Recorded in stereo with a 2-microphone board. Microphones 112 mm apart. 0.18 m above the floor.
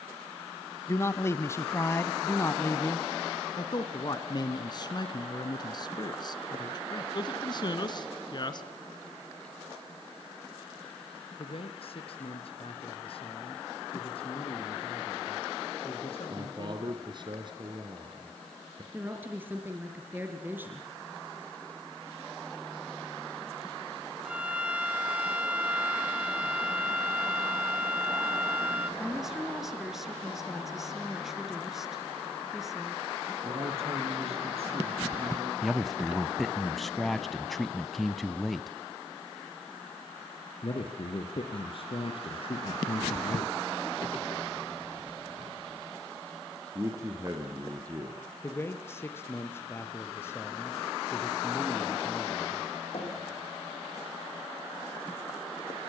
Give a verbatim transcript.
Do not leave me, she cried. Do not leave me. I thought the white men and smoking were emitting spirits at each breath. Look at consumers, yes. The wait six months after the sign to the community regarded my father possessed a lie. There ought to be something like a fair division. Unless your ambassador's circumstances seem much reduced, he said. What I tell you is the truth. The other three were bitten or scratched and treatment came too late. The other three were bitten or scratched and treatment came too late. Would to heaven you were here. The great six months battle of the sun to the community regarded.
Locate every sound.
0.9 s a man speaking: 25° left (ahead or behind), 1.0 m
3.6 s a man speaking: 40° left (ahead or behind), 1.6 m
7.1 s a man speaking: 40° left (ahead or behind), 2.5 m
11.4 s a man speaking: 55° left (ahead or behind), 2.5 m
16.3 s a man speaking: 45° right (ahead or behind), 2.5 m
18.9 s a woman speaking: 15° right (ahead or behind), 3 m
24.2 s a violin: 10° right (ahead or behind), 2 m
29.0 s a woman speaking: 5° right (ahead or behind), 3 m
33.4 s a man speaking: 60° right (ahead or behind), 6 m
35.6 s a man speaking: centre (ahead or behind), 1.0 m
40.6 s a man speaking: 55° left (ahead or behind), 3 m
46.8 s a man speaking: 30° right (ahead or behind), 3.5 m
48.4 s a man speaking: 20° left (ahead or behind), 3.5 m
52.9 s dripping: 60° left (ahead or behind), 8.5 m